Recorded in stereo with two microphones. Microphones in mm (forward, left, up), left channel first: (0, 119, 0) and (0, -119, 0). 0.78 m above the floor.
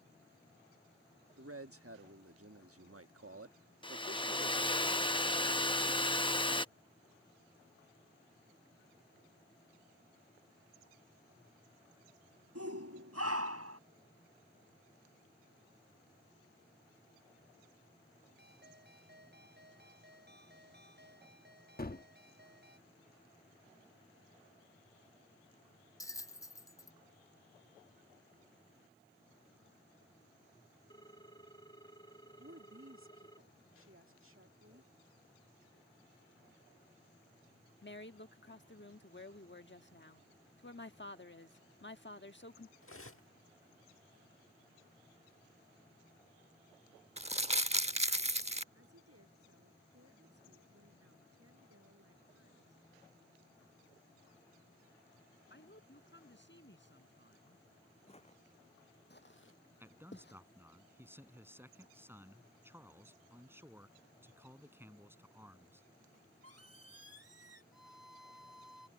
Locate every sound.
1.4 s a man speaking: 70° right (ahead or behind)
3.8 s a hair dryer: 20° left (ahead or behind)
12.6 s a shout: 85° right
18.4 s a ringtone: 45° right (ahead or behind)
21.8 s a gunshot: 40° left (ahead or behind)
26.0 s a bell: 15° left (ahead or behind)
30.9 s a ringtone: 20° left (ahead or behind)
32.4 s a woman speaking: 60° right (ahead or behind)
37.8 s a woman speaking: 50° left (ahead or behind)
42.8 s cutlery clinking: 65° left (ahead or behind)
47.2 s crumpling: 25° right (ahead or behind)
48.7 s a woman speaking: 75° right (ahead or behind)
55.5 s a woman speaking: 50° left (ahead or behind)
58.1 s footsteps: 25° left (ahead or behind); by 60.4 s 45° left (ahead or behind)
59.8 s a man speaking: 10° right (ahead or behind)
66.0 s a squeak: 75° right (ahead or behind)
67.7 s a violin: centre (ahead or behind)